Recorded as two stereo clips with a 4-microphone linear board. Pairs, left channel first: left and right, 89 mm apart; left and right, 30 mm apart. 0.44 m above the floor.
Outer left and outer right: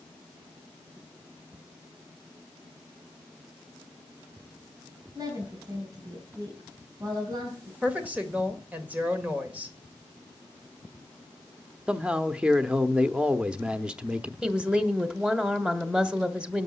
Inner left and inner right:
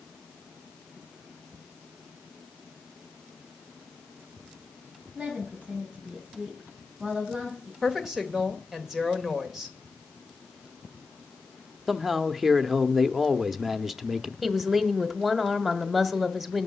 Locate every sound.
5.2 s a woman speaking: 45° right (ahead or behind), 4.5 m
7.8 s a woman speaking: 15° right (ahead or behind), 1.7 m
11.9 s a man speaking: 10° right (ahead or behind), 0.8 m
14.4 s a woman speaking: 10° right (ahead or behind), 1.2 m